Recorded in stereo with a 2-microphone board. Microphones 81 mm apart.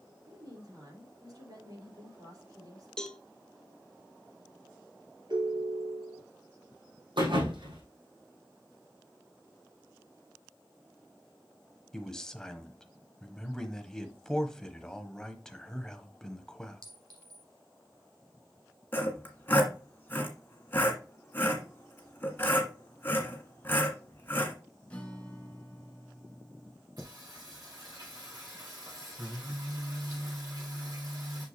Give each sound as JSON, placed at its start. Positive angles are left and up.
{"t": 0.3, "sound": "a woman speaking", "side_deg": -50, "distance_m": 4.5}
{"t": 3.0, "sound": "a cowbell", "side_deg": 10, "distance_m": 1.0}
{"t": 5.3, "sound": "a ringtone", "side_deg": -60, "distance_m": 3.0}
{"t": 7.2, "sound": "a thud", "side_deg": -85, "distance_m": 4.0}
{"t": 11.9, "sound": "a man speaking", "side_deg": 10, "distance_m": 1.0}
{"t": 16.8, "sound": "a clink", "side_deg": -50, "distance_m": 2.5}
{"t": 18.9, "sound": "sawing", "side_deg": 25, "distance_m": 1.8}
{"t": 24.9, "sound": "a guitar", "side_deg": 15, "distance_m": 2.0}
{"t": 27.0, "sound": "singing", "side_deg": -45, "distance_m": 4.5}